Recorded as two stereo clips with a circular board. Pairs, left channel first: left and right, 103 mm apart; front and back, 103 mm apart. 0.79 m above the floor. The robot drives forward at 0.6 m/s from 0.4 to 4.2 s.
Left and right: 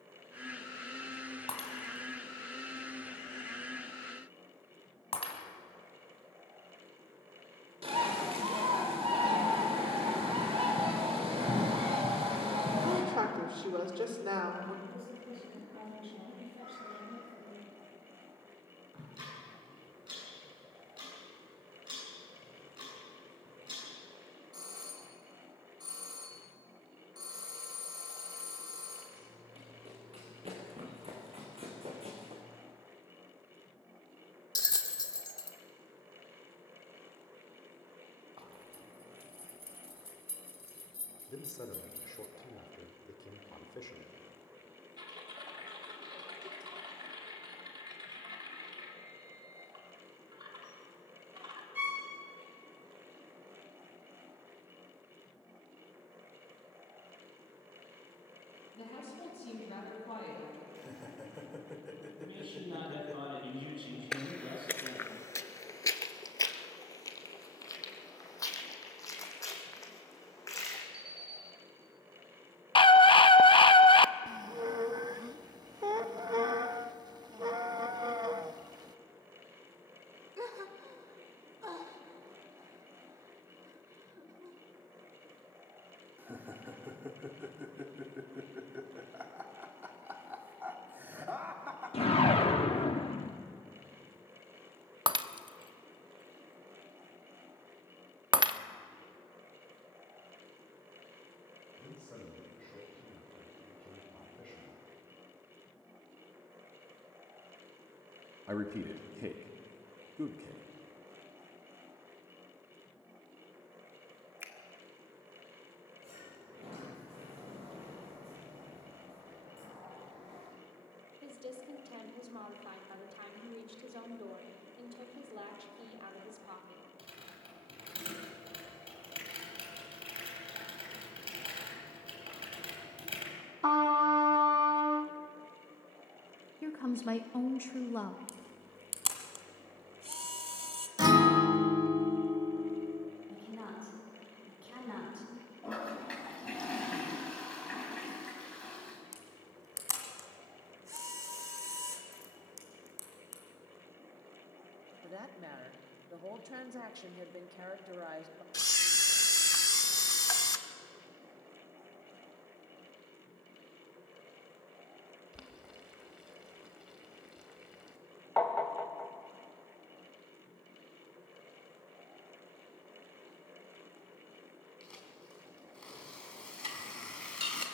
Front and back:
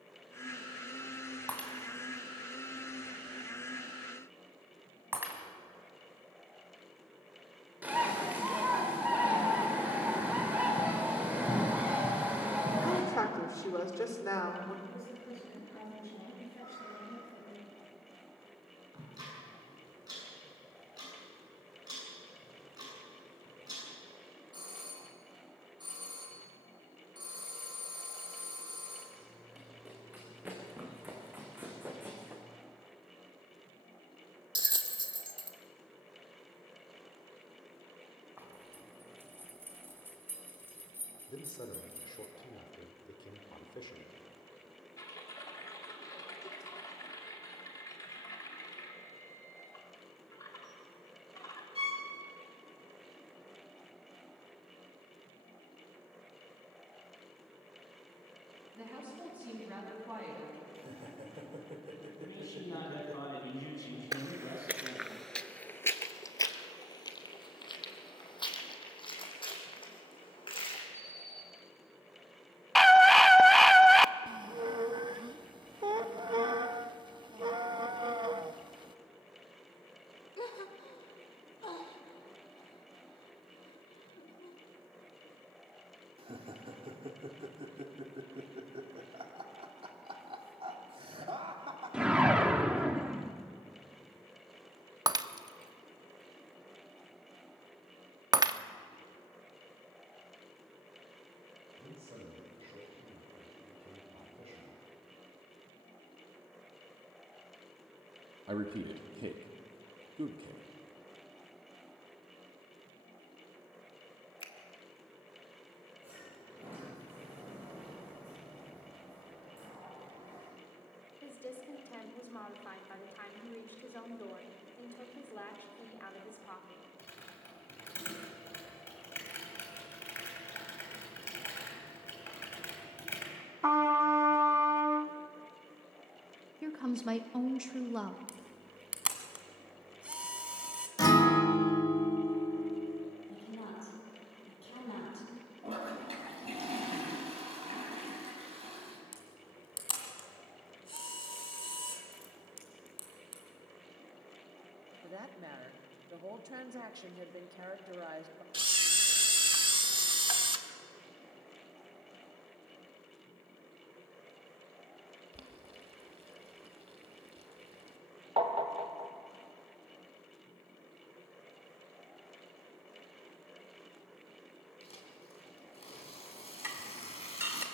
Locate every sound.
1.5 s breaking glass: 75° left, 2.5 m; by 5.4 s 110° left, 2.5 m
7.8 s a bird: 105° right, 3.5 m
12.8 s a woman speaking: 55° right, 2.5 m
14.8 s a woman speaking: 60° right, 10 m
16.6 s a cat meowing: 50° right, 10 m
18.9 s ticking: 130° right, 9 m
24.5 s a doorbell: 140° right, 4 m
29.1 s running footsteps: 105° right, 6 m; by 32.5 s 110° right, 4 m
34.5 s a bell: 140° left, 1.5 m
38.4 s a zipper: 110° right, 2.5 m
41.3 s a man speaking: 40° left, 2 m
45.0 s typing on a keyboard: 50° right, 2.5 m
51.8 s a violin: 160° right, 3 m
58.7 s a woman speaking: 110° left, 6.5 m
60.8 s laughter: straight behind, 3.5 m
62.2 s a man speaking: 55° right, 6 m
64.1 s footsteps: 170° left, 0.9 m; by 70.8 s 30° left, 3.5 m
70.9 s an alarm clock: 65° right, 6.5 m
72.8 s a scream: 90° left, 0.6 m
74.3 s a squeak: 140° right, 0.7 m
80.4 s a gasp: 35° right, 1.4 m
86.2 s laughter: 160° right, 2 m
91.9 s a whoosh: 100° left, 1.2 m
95.1 s breaking glass: 130° right, 0.7 m
101.8 s a man speaking: 170° left, 4.5 m
108.5 s a man speaking: 150° right, 1.0 m
114.4 s a finger snap: 25° right, 1.6 m
116.0 s a sliding door: 105° right, 10 m
121.2 s a woman speaking: 70° right, 2 m
127.0 s typing on a keyboard: 65° right, 3 m
133.6 s a trumpet: 120° right, 1.0 m
136.6 s a woman speaking: 115° left, 1.0 m
138.3 s a camera shutter: 100° right, 1.5 m
141.0 s a guitar: 50° right, 1.5 m
143.3 s a woman speaking: 15° right, 7 m
145.6 s a toilet flushing: 170° left, 5 m
149.1 s a camera shutter: 30° right, 2.5 m
155.0 s a woman speaking: 135° right, 1.2 m
158.5 s a camera shutter: 145° left, 1.0 m
165.3 s boiling: 170° right, 1.4 m
168.4 s tapping: 165° left, 1.6 m
174.8 s tearing paper: 10° left, 3.5 m
176.6 s dishes clattering: 110° right, 1.8 m